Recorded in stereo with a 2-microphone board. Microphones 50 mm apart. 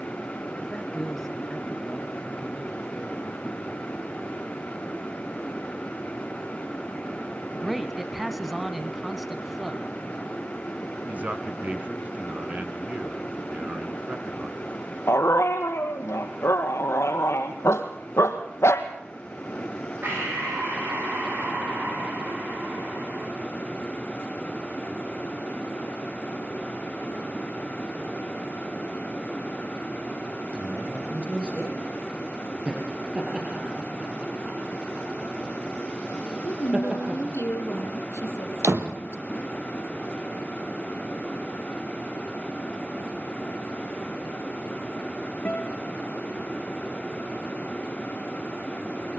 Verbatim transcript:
That feels ethical and yet fair. Great, it passes on in constant flow. These occupations do not end here. They are infected occupations.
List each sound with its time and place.
0.6 s a man speaking: 10° left (ahead or behind), 2 m
7.5 s a man speaking: 5° right (ahead or behind), 1.1 m
11.1 s a man speaking: 35° right (ahead or behind), 1.9 m
15.1 s a dog barking: 80° left, 2.5 m
20.0 s breathing: 50° right (ahead or behind), 10 m
30.5 s a man speaking: 30° right (ahead or behind), 6 m
32.6 s laughter: 25° right (ahead or behind), 4 m
36.5 s a woman speaking: 70° left (ahead or behind), 5 m
38.6 s a door slam: 70° right (ahead or behind), 3 m
45.5 s a guitar: 30° left (ahead or behind), 1.3 m